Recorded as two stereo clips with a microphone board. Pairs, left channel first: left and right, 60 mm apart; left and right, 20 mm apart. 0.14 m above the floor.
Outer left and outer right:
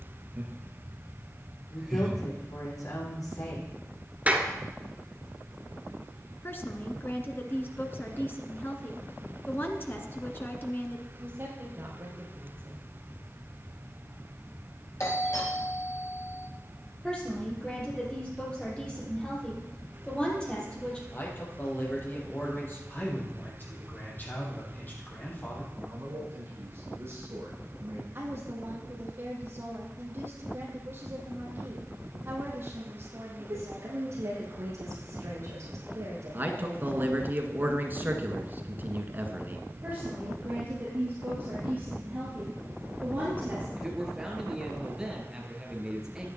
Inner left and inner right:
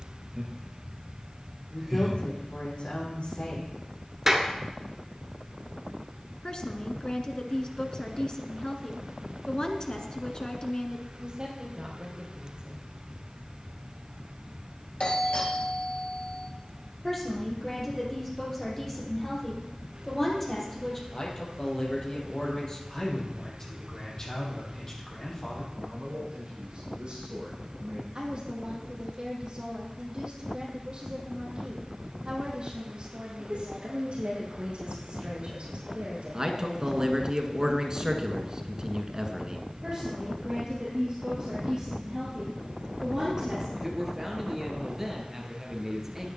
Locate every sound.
0.4 s laughter: 25° right (ahead or behind), 3 m; by 2.2 s 5° left (ahead or behind), 3.5 m
1.7 s a woman speaking: 70° left (ahead or behind), 7 m
4.3 s a clap: 25° right (ahead or behind), 1.6 m
6.4 s a woman speaking: 35° left (ahead or behind), 1.4 m
11.1 s a woman speaking: 35° right (ahead or behind), 4.5 m
15.0 s a doorbell: 55° left (ahead or behind), 3 m
17.0 s a woman speaking: 15° left (ahead or behind), 5 m
21.1 s a man speaking: 35° left (ahead or behind), 4 m
22.9 s a man speaking: 30° left (ahead or behind), 4.5 m
25.7 s a man speaking: 45° right (ahead or behind), 7.5 m
28.1 s a woman speaking: 35° right (ahead or behind), 4 m
33.4 s a woman speaking: 55° right (ahead or behind), 6.5 m
36.3 s a man speaking: 35° right (ahead or behind), 1.6 m
39.8 s a woman speaking: 35° right (ahead or behind), 3.5 m
43.8 s a man speaking: 10° right (ahead or behind), 2.5 m